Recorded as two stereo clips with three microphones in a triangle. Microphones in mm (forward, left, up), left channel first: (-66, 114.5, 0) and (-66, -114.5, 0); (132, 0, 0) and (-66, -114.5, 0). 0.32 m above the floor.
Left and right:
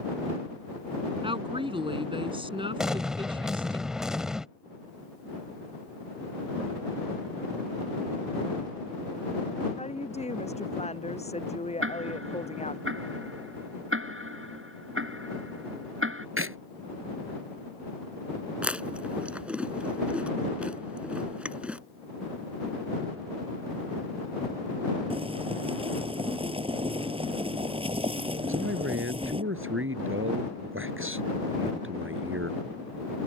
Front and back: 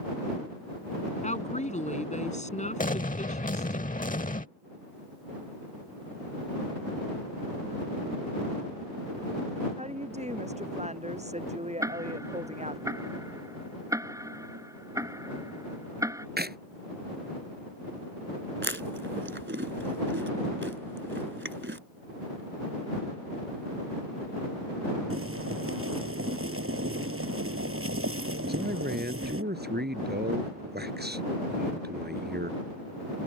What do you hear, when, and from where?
1.2 s a woman speaking: 25° right
2.8 s an explosion: 5° right
9.8 s a woman speaking: 150° left
11.8 s ticking: 75° right
16.4 s a clap: 105° right
18.6 s chewing: 175° right
25.1 s boiling: 155° right
28.4 s a man speaking: 110° right